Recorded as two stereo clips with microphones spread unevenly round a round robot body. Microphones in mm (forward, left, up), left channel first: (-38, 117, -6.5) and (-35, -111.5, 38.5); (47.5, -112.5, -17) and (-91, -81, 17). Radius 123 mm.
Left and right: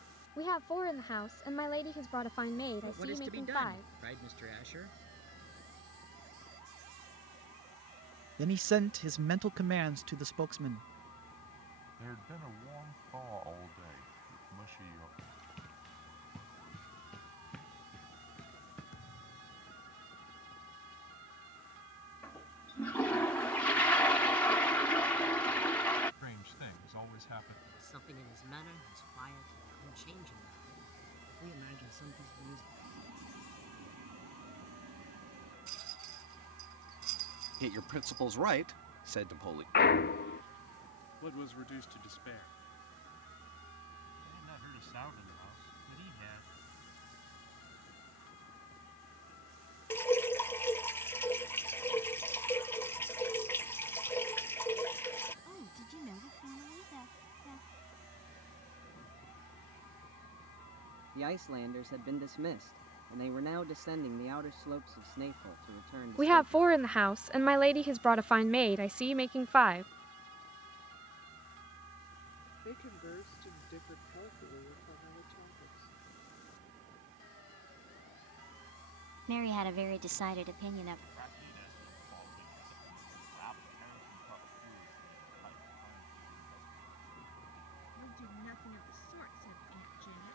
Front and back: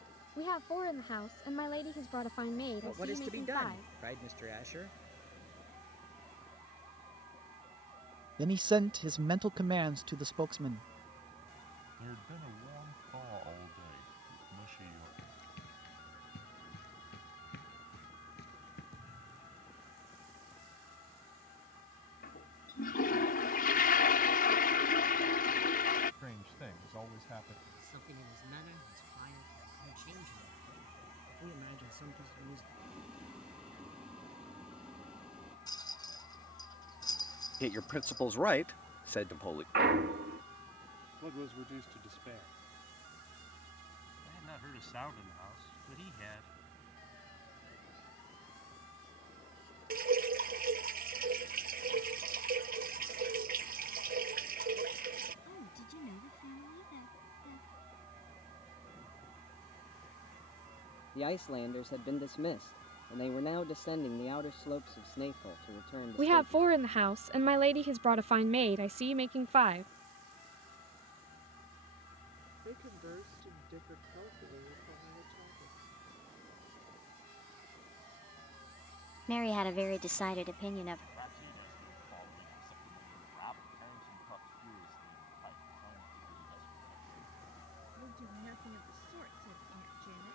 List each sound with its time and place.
0.4 s a woman speaking: 30° left
2.8 s a man speaking: 125° right
8.4 s a man speaking: 125° right
12.0 s a man speaking: 170° right
15.2 s running footsteps: straight ahead; by 18.8 s 5° left
18.9 s a thud: 125° left
22.2 s a toilet flushing: 10° left
26.2 s a man speaking: 75° left
27.6 s a man speaking: straight behind
31.3 s a man speaking: 145° right
32.7 s boiling: 110° right
35.7 s a rattle: 80° right
37.6 s a man speaking: 90° right
39.7 s a clunk: 125° left
41.2 s a man speaking: 100° left
44.2 s a man speaking: 100° right
49.9 s dripping: 170° left
55.5 s a woman speaking: straight ahead
61.1 s a man speaking: 55° right
66.2 s a woman speaking: 165° left
72.7 s a woman speaking: 135° left
79.3 s a woman speaking: 90° right
81.2 s a man speaking: 70° right
88.0 s a woman speaking: 120° left